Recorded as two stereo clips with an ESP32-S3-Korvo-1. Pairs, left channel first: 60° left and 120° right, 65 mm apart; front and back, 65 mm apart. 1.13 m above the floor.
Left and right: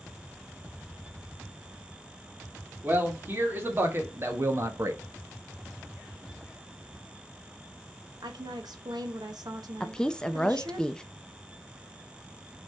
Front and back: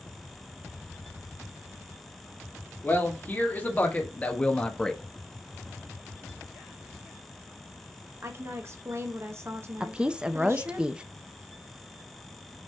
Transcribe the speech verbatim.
Well, here is a bucket that will not break. I cannot explain what I saw tonight. A piece of roast sure? beef.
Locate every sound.
2.8 s a man speaking: 60° right, 2.5 m; by 5.0 s 85° right, 0.8 m
8.2 s a woman speaking: 130° right, 1.2 m
9.8 s a woman speaking: 125° left, 0.6 m